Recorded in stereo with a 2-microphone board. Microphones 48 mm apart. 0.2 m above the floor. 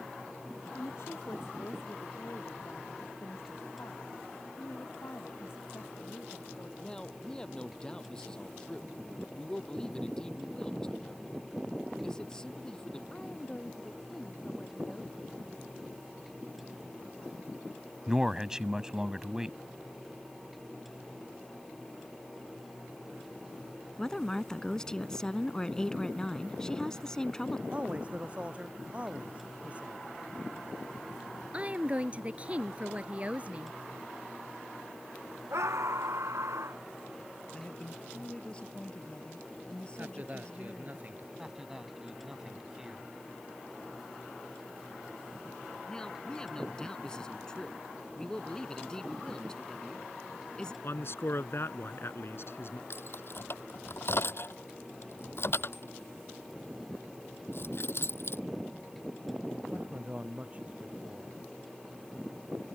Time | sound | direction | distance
0.7 | a woman speaking | 60° left (ahead or behind) | ?
6.8 | a man speaking | 15° left (ahead or behind) | ?
13.1 | a woman speaking | 15° left (ahead or behind) | ?
18.1 | a man speaking | 15° right (ahead or behind) | ?
24.0 | a woman speaking | 15° left (ahead or behind) | ?
27.7 | a man speaking | 25° right (ahead or behind) | ?
31.5 | a woman speaking | 30° right (ahead or behind) | ?
35.5 | a scream | 80° right | ?
37.5 | a woman speaking | 20° left (ahead or behind) | ?
40.0 | a man speaking | 35° right (ahead or behind) | ?
41.4 | a man speaking | 10° right (ahead or behind) | ?
45.9 | a man speaking | 15° left (ahead or behind) | ?
50.8 | a man speaking | 60° left (ahead or behind) | ?
52.9 | keys jangling | 55° left (ahead or behind) | ?
59.7 | a man speaking | 30° right (ahead or behind) | ?